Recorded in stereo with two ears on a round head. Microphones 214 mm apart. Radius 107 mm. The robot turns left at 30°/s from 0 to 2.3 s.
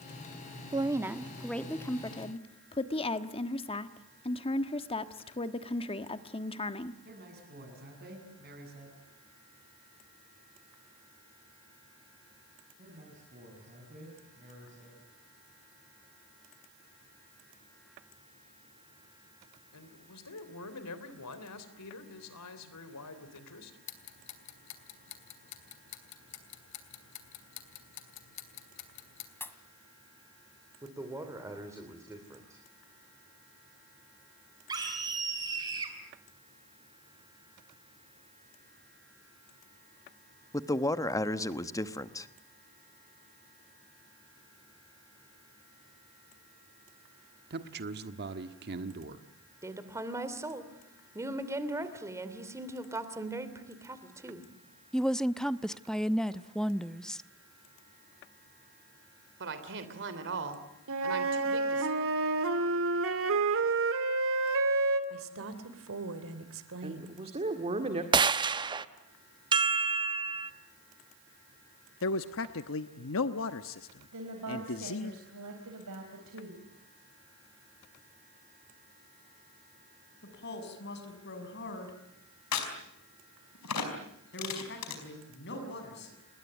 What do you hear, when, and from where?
0.7 s a woman speaking: 160° right, 1.4 m; by 7.0 s 155° left, 1.4 m
7.0 s a man speaking: 45° right (ahead or behind), 8.5 m
12.8 s a man speaking: 35° right (ahead or behind), 7 m
19.7 s a man speaking: 75° left (ahead or behind), 3.5 m
23.9 s ticking: 75° left (ahead or behind), 3 m
29.4 s a pop: 10° left (ahead or behind), 1.6 m
30.8 s a man speaking: 15° right (ahead or behind), 3 m
34.7 s a scream: 15° right (ahead or behind), 7.5 m
40.5 s a man speaking: 15° left (ahead or behind), 1.1 m
47.5 s a man speaking: 45° right (ahead or behind), 1.4 m
49.6 s a woman speaking: 15° right (ahead or behind), 3 m
54.9 s a woman speaking: 5° left (ahead or behind), 0.7 m
59.4 s a woman speaking: 50° right (ahead or behind), 3.5 m
60.9 s a flute: 60° right (ahead or behind), 2.5 m
65.1 s a woman speaking: 60° right (ahead or behind), 3 m
66.8 s a man speaking: 25° right (ahead or behind), 1.8 m
68.1 s a gunshot: 20° right (ahead or behind), 0.7 m
69.5 s a chime: 20° right (ahead or behind), 0.8 m
72.0 s a man speaking: 60° left (ahead or behind), 1.0 m
74.1 s a woman speaking: 75° right (ahead or behind), 4 m
80.2 s a woman speaking: 50° left (ahead or behind), 5.5 m
82.5 s a crack: 75° left (ahead or behind), 5 m
84.3 s a man speaking: 50° left (ahead or behind), 8 m